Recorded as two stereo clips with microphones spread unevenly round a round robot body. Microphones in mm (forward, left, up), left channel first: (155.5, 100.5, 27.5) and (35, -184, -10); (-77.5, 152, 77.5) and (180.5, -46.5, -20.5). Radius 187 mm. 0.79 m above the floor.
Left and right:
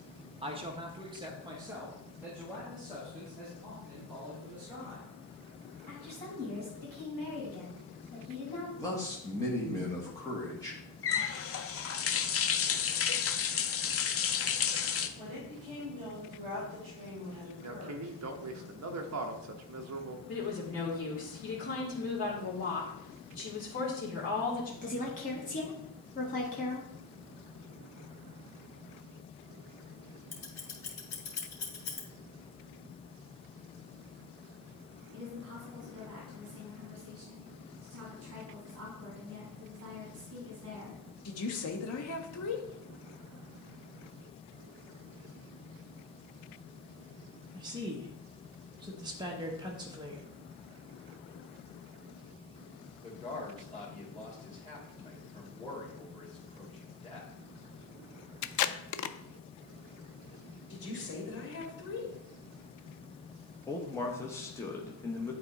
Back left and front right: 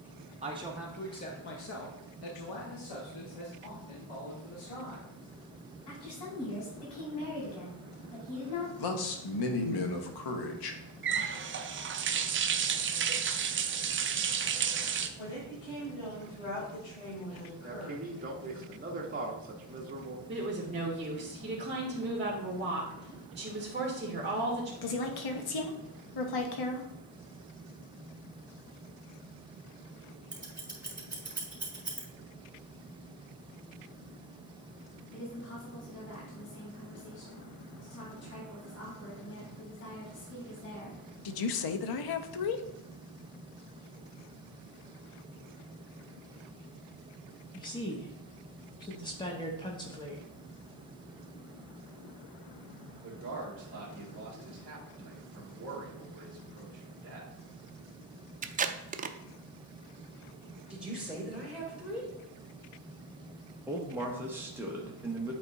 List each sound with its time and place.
0.4 s a man speaking: 60° right, 0.9 m; by 5.1 s 155° left, 3 m
5.9 s a woman speaking: 140° left, 4 m
8.8 s a man speaking: 150° left, 1.1 m
11.0 s a running tap: 15° left, 0.7 m
15.2 s a woman speaking: 175° left, 3.5 m
17.6 s a man speaking: 90° right, 0.7 m
20.3 s a woman speaking: 25° left, 2 m
24.8 s a woman speaking: 135° left, 1.2 m
30.3 s scissors: 50° left, 3.5 m
35.1 s a woman speaking: 150° right, 2 m
41.2 s a woman speaking: 115° left, 0.7 m
47.5 s a woman speaking: 115° right, 0.9 m
53.0 s a man speaking: 5° right, 2 m
58.4 s tape being pulled: 35° left, 0.5 m
60.7 s a woman speaking: 45° left, 3 m
63.7 s a man speaking: 20° right, 1.0 m